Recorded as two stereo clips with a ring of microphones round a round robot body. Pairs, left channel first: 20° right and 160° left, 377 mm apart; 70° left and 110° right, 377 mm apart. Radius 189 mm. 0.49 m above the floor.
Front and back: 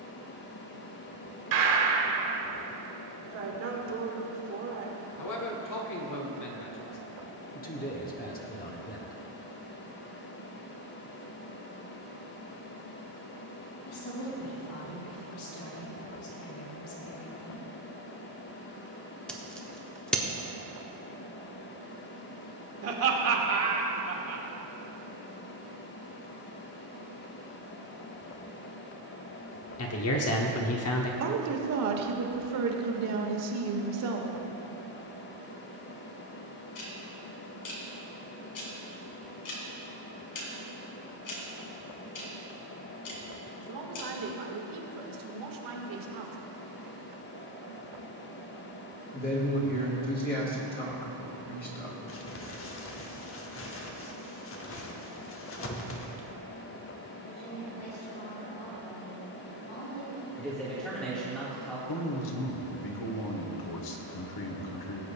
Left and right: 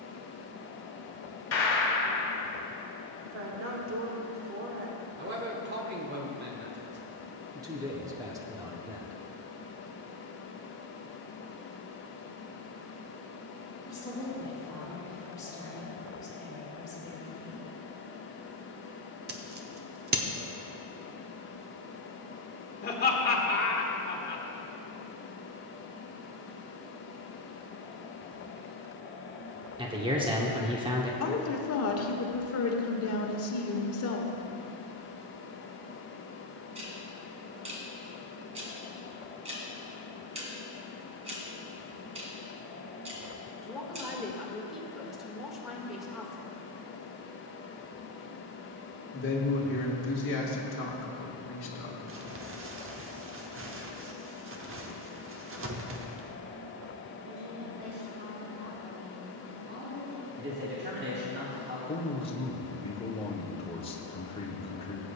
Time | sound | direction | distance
1.5 | a gunshot | 120° left | 1.6 m
3.2 | a woman speaking | 160° right | 1.4 m
5.2 | a man speaking | 50° right | 1.5 m
7.5 | a man speaking | 45° right | 0.9 m
13.8 | a woman speaking | 15° right | 3.5 m
19.3 | scissors | 105° right | 0.8 m
22.8 | laughter | 125° left | 1.6 m
29.8 | a man speaking | 40° right | 0.9 m
31.2 | a woman speaking | 115° left | 1.3 m
36.8 | ticking | 40° right | 2 m
43.6 | a woman speaking | 160° left | 1.7 m
49.1 | a man speaking | 30° left | 1.5 m
52.1 | crumpling | 65° right | 0.8 m
57.2 | a woman speaking | 50° right | 3.5 m
60.4 | a man speaking | 110° right | 1.5 m
61.9 | a man speaking | 5° right | 1.2 m